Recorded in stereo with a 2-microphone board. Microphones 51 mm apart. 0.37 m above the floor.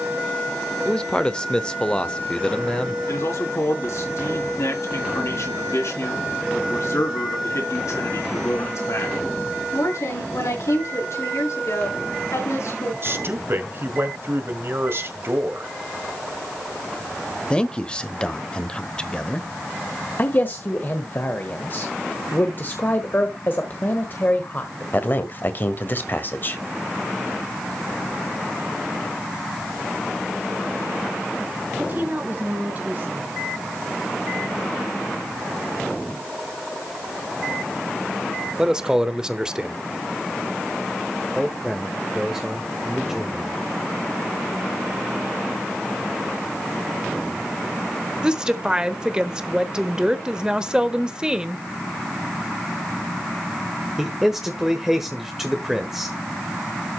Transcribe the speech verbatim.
It was part of Smith's philosophy that a man... It is also called the steed-necked incarnation of Vishnu, the preserver of the Hindu trinity, the Romans back. Morton, when I came to it two years ago, had missed her. Stooping, he went through the nearest door. Thank you, said Doc and Hunt together. I guess you Andvarians would describe Earth as a planetary hotbed. At length, I came to this passage. It came out with no more to be said. Let us call it a misunderstanding. Both Grandma dozed off and rejoined. This defiance against wet and dirt is now seldom seen. He instantly hastened to the prince.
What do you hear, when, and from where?
0.8 s a man speaking: 20° left (ahead or behind), 0.8 m
3.1 s a man speaking: 70° left (ahead or behind), 4.5 m
9.7 s a woman speaking: 70° left (ahead or behind), 6 m
13.0 s a man speaking: 50° right (ahead or behind), 1.7 m
17.5 s a man speaking: 20° left (ahead or behind), 1.1 m
20.2 s a man speaking: 40° left (ahead or behind), 1.3 m
24.9 s a man speaking: 40° left (ahead or behind), 1.6 m
31.8 s a woman speaking: 35° right (ahead or behind), 3 m
38.6 s a man speaking: 15° right (ahead or behind), 0.8 m
41.4 s a man speaking: 10° right (ahead or behind), 1.3 m
48.2 s a woman speaking: 15° right (ahead or behind), 1.0 m
54.0 s a man speaking: 5° right (ahead or behind), 1.2 m